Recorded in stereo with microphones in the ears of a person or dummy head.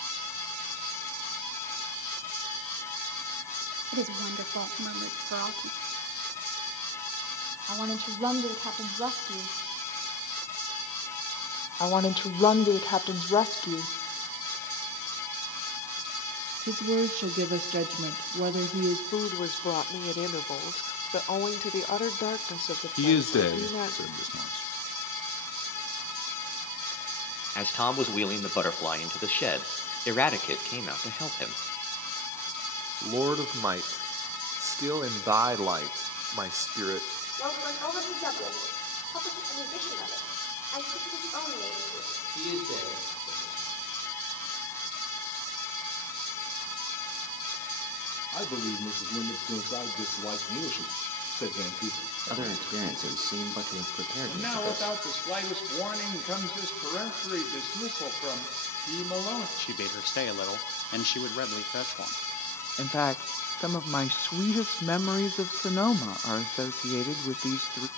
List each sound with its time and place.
3.9 s a woman speaking: 70° right (ahead or behind), 1.0 m
7.7 s a woman speaking: 15° right (ahead or behind), 2 m
11.8 s a woman speaking: 30° left (ahead or behind), 0.6 m
16.7 s a woman speaking: 45° right (ahead or behind), 1.2 m
19.1 s a woman speaking: 40° left (ahead or behind), 0.6 m
23.0 s a man speaking: 80° left, 0.8 m
27.6 s a man speaking: 10° left (ahead or behind), 1.5 m
33.0 s a man speaking: 20° right (ahead or behind), 1.0 m
37.4 s a woman speaking: 10° left (ahead or behind), 6.5 m
42.4 s a man speaking: 45° right (ahead or behind), 6.5 m
48.3 s a man speaking: 15° left (ahead or behind), 2.5 m
52.3 s a man speaking: 25° right (ahead or behind), 2.5 m
54.3 s a man speaking: 5° left (ahead or behind), 3 m
59.6 s a man speaking: 55° left (ahead or behind), 1.1 m
62.8 s a woman speaking: 10° left (ahead or behind), 0.6 m